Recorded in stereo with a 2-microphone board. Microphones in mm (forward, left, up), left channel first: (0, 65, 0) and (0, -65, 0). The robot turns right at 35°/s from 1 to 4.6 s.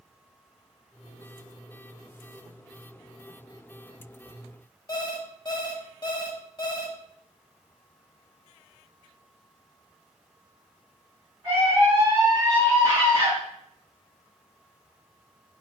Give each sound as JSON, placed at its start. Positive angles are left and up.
{"t": 4.9, "sound": "an alarm clock", "side_deg": 35, "distance_m": 0.5}
{"t": 11.4, "sound": "a scream", "side_deg": -20, "distance_m": 1.8}